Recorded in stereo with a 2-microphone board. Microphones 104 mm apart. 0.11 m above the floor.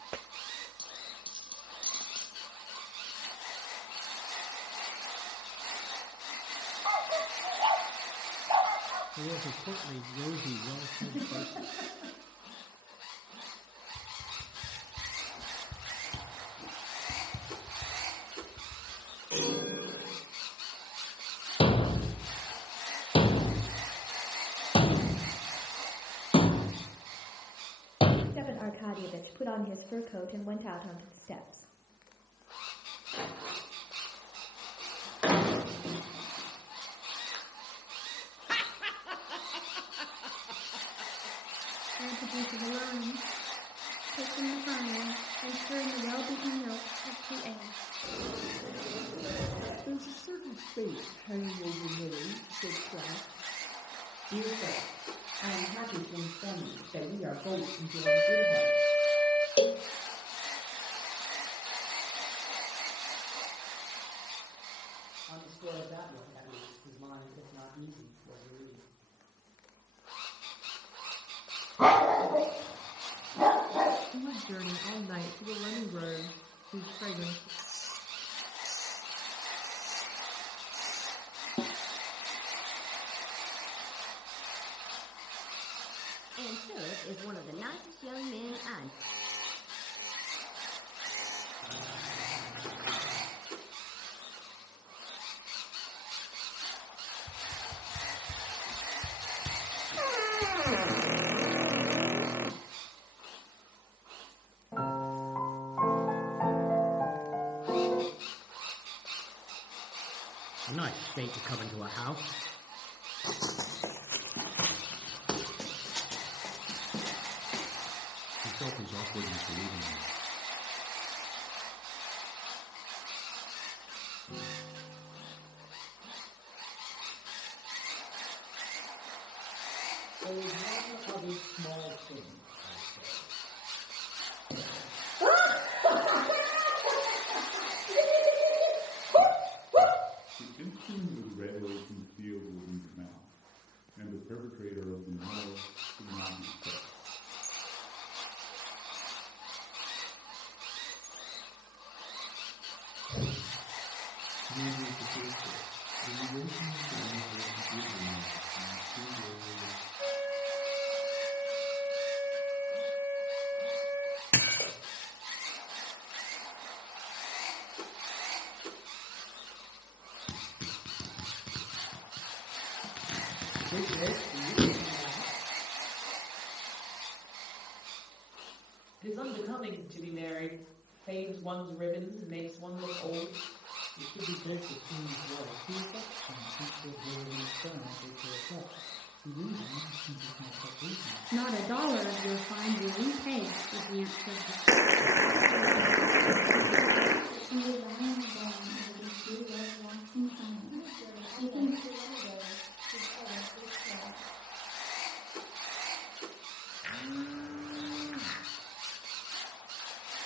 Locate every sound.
0.8 s a dropped coin: 60° right (ahead or behind), 1.6 m
6.8 s a dog barking: 55° right (ahead or behind), 1.1 m
9.2 s a man speaking: 10° right (ahead or behind), 1.1 m
11.0 s a giggle: 20° right (ahead or behind), 5 m
13.9 s a whoosh: 40° left (ahead or behind), 1.9 m
19.3 s a chime: 20° right (ahead or behind), 7 m
21.6 s a thud: 70° left (ahead or behind), 1.5 m
28.3 s a woman speaking: 25° left (ahead or behind), 2 m
33.1 s a door slam: 10° right (ahead or behind), 5 m
38.5 s laughter: 5° left (ahead or behind), 1.9 m
42.0 s a woman speaking: 5° right (ahead or behind), 1.9 m
48.0 s frying: 30° right (ahead or behind), 5 m
49.9 s a woman speaking: 30° left (ahead or behind), 1.9 m
54.3 s a woman speaking: 20° right (ahead or behind), 3 m
58.0 s a flute: 15° left (ahead or behind), 0.7 m
59.6 s a cowbell: 65° left (ahead or behind), 0.5 m
65.3 s a man speaking: 50° right (ahead or behind), 4 m
71.8 s a dog barking: 5° left (ahead or behind), 7.5 m
74.1 s a woman speaking: 15° left (ahead or behind), 1.1 m
77.6 s cutlery clinking: 30° right (ahead or behind), 1.3 m
81.6 s a snare drum: 55° left (ahead or behind), 0.6 m
86.4 s a woman speaking: 10° right (ahead or behind), 1.3 m
89.0 s a doorbell: 45° right (ahead or behind), 5 m
91.6 s a dropped coin: 15° right (ahead or behind), 4 m
97.3 s a whoosh: centre (ahead or behind), 1.8 m
100.0 s a squeak: 25° right (ahead or behind), 1.0 m
104.7 s a piano: 15° left (ahead or behind), 2.5 m
110.7 s a man speaking: 10° left (ahead or behind), 1.2 m
113.2 s running footsteps: 50° left (ahead or behind), 1.3 m; by 117.9 s centre (ahead or behind), 5.5 m
118.4 s a man speaking: 5° left (ahead or behind), 1.2 m
124.3 s a guitar: 30° left (ahead or behind), 7 m
130.2 s a man speaking: 70° left (ahead or behind), 4 m
134.5 s laughter: 70° right (ahead or behind), 6 m
140.4 s a man speaking: 15° left (ahead or behind), 2.5 m
147.1 s keys jangling: 25° left (ahead or behind), 5 m
153.1 s tearing paper: 50° left (ahead or behind), 4.5 m
154.5 s a man speaking: 5° right (ahead or behind), 9.5 m
160.0 s a flute: 25° right (ahead or behind), 1.0 m
164.3 s dishes clattering: 25° left (ahead or behind), 1.2 m
170.3 s tearing paper: 10° left (ahead or behind), 1.4 m
173.7 s a woman speaking: 65° left (ahead or behind), 3.5 m
179.0 s a woman speaking: 10° left (ahead or behind), 10 m
184.0 s a man speaking: 70° left (ahead or behind), 3.5 m
185.7 s a man speaking: 35° right (ahead or behind), 3.5 m
191.3 s a woman speaking: 10° right (ahead or behind), 2.0 m
194.7 s a clap: 30° right (ahead or behind), 1.5 m
197.3 s a woman speaking: 60° right (ahead or behind), 5.5 m
200.7 s a woman speaking: 75° right (ahead or behind), 4 m
206.8 s a blender: 10° right (ahead or behind), 3 m